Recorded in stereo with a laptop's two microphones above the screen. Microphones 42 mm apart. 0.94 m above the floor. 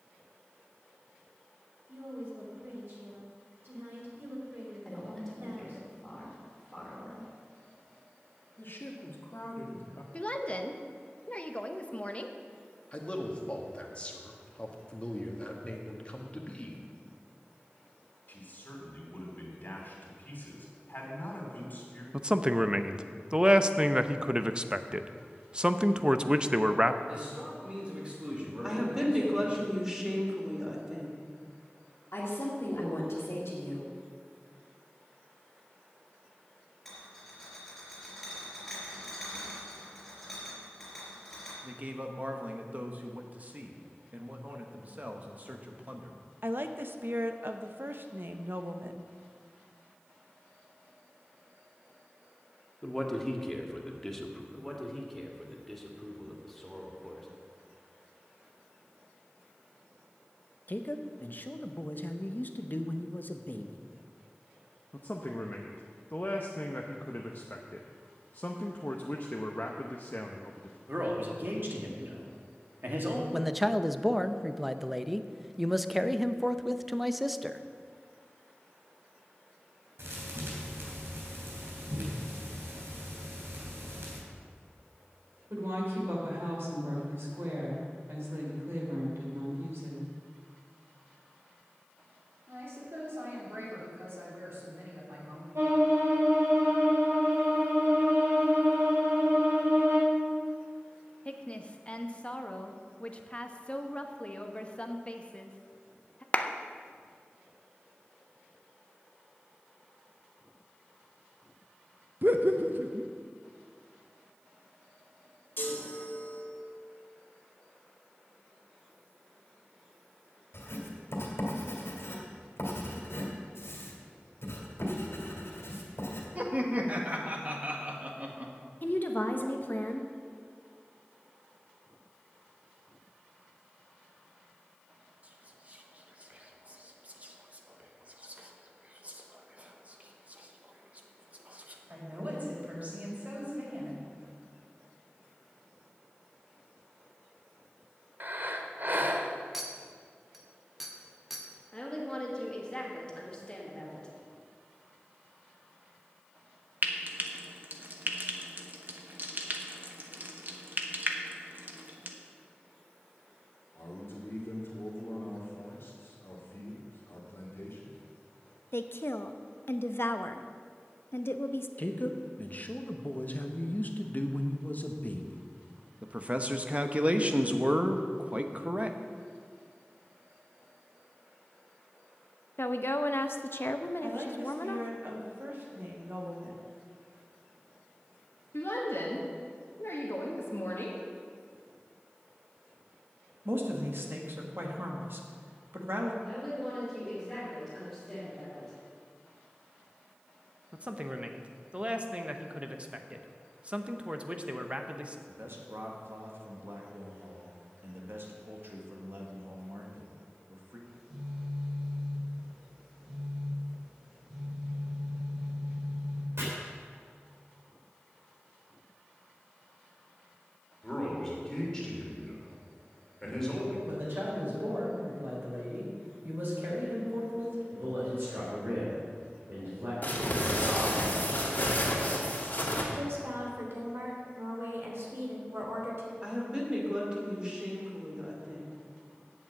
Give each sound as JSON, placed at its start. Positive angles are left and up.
{"t": 1.9, "sound": "a woman speaking", "side_deg": -60, "distance_m": 3.5}
{"t": 4.8, "sound": "a woman speaking", "side_deg": 5, "distance_m": 3.0}
{"t": 8.6, "sound": "a woman speaking", "side_deg": 60, "distance_m": 1.9}
{"t": 10.1, "sound": "a woman speaking", "side_deg": 30, "distance_m": 0.7}
{"t": 12.9, "sound": "a man speaking", "side_deg": 30, "distance_m": 1.8}
{"t": 18.3, "sound": "a man speaking", "side_deg": 45, "distance_m": 3.0}
{"t": 22.1, "sound": "a man speaking", "side_deg": -20, "distance_m": 0.6}
{"t": 27.1, "sound": "a man speaking", "side_deg": -30, "distance_m": 2.5}
{"t": 28.6, "sound": "a woman speaking", "side_deg": -15, "distance_m": 3.0}
{"t": 32.1, "sound": "a woman speaking", "side_deg": 80, "distance_m": 1.8}
{"t": 36.9, "sound": "a rattle", "side_deg": 5, "distance_m": 4.0}
{"t": 41.6, "sound": "a man speaking", "side_deg": -40, "distance_m": 0.9}
{"t": 46.4, "sound": "a woman speaking", "side_deg": -55, "distance_m": 0.7}
{"t": 52.8, "sound": "a man speaking", "side_deg": 10, "distance_m": 1.7}
{"t": 54.5, "sound": "a man speaking", "side_deg": 5, "distance_m": 2.5}
{"t": 60.7, "sound": "a man speaking", "side_deg": 45, "distance_m": 0.6}
{"t": 64.9, "sound": "a man speaking", "side_deg": 45, "distance_m": 0.7}
{"t": 70.9, "sound": "a man speaking", "side_deg": -55, "distance_m": 2.0}
{"t": 73.3, "sound": "a man speaking", "side_deg": 0, "distance_m": 0.6}
{"t": 80.0, "sound": "a thud", "side_deg": -75, "distance_m": 3.0}
{"t": 85.5, "sound": "a woman speaking", "side_deg": -70, "distance_m": 3.5}
{"t": 92.5, "sound": "a woman speaking", "side_deg": -65, "distance_m": 3.0}
{"t": 95.5, "sound": "a violin", "side_deg": -85, "distance_m": 3.5}
{"t": 101.2, "sound": "a woman speaking", "side_deg": 30, "distance_m": 1.1}
{"t": 106.3, "sound": "a clap", "side_deg": 35, "distance_m": 0.6}
{"t": 112.2, "sound": "laughter", "side_deg": -50, "distance_m": 0.7}
{"t": 115.6, "sound": "a chime", "side_deg": 50, "distance_m": 1.9}
{"t": 120.5, "sound": "writing", "side_deg": 85, "distance_m": 2.5}
{"t": 126.3, "sound": "laughter", "side_deg": -40, "distance_m": 1.7}
{"t": 128.8, "sound": "a woman speaking", "side_deg": 50, "distance_m": 1.0}
{"t": 135.2, "sound": "whispering", "side_deg": -35, "distance_m": 1.1}
{"t": 141.9, "sound": "a woman speaking", "side_deg": -45, "distance_m": 5.0}
{"t": 148.2, "sound": "breathing", "side_deg": -50, "distance_m": 0.9}
{"t": 149.5, "sound": "a clink", "side_deg": -5, "distance_m": 1.9}
{"t": 151.7, "sound": "a woman speaking", "side_deg": 20, "distance_m": 1.6}
{"t": 156.8, "sound": "frying", "side_deg": -45, "distance_m": 0.9}
{"t": 163.8, "sound": "a man speaking", "side_deg": 70, "distance_m": 1.9}
{"t": 168.7, "sound": "a woman speaking", "side_deg": 65, "distance_m": 0.7}
{"t": 171.8, "sound": "a man speaking", "side_deg": 40, "distance_m": 1.0}
{"t": 176.0, "sound": "a man speaking", "side_deg": -30, "distance_m": 0.6}
{"t": 182.6, "sound": "a woman speaking", "side_deg": 65, "distance_m": 0.6}
{"t": 184.0, "sound": "a woman speaking", "side_deg": -50, "distance_m": 1.9}
{"t": 188.5, "sound": "a woman speaking", "side_deg": 70, "distance_m": 1.2}
{"t": 193.4, "sound": "a man speaking", "side_deg": -60, "distance_m": 1.7}
{"t": 196.2, "sound": "a woman speaking", "side_deg": 5, "distance_m": 3.0}
{"t": 200.7, "sound": "a man speaking", "side_deg": -30, "distance_m": 0.9}
{"t": 205.3, "sound": "a man speaking", "side_deg": -60, "distance_m": 1.7}
{"t": 210.9, "sound": "a phone buzzing", "side_deg": -10, "distance_m": 3.0}
{"t": 216.4, "sound": "chopping", "side_deg": -80, "distance_m": 3.5}
{"t": 220.8, "sound": "a man speaking", "side_deg": 15, "distance_m": 2.5}
{"t": 223.9, "sound": "a man speaking", "side_deg": -55, "distance_m": 4.5}
{"t": 227.7, "sound": "a man speaking", "side_deg": -70, "distance_m": 3.5}
{"t": 230.0, "sound": "crumpling", "side_deg": 45, "distance_m": 2.5}
{"t": 232.9, "sound": "a woman speaking", "side_deg": -70, "distance_m": 3.0}
{"t": 236.2, "sound": "a woman speaking", "side_deg": -20, "distance_m": 2.5}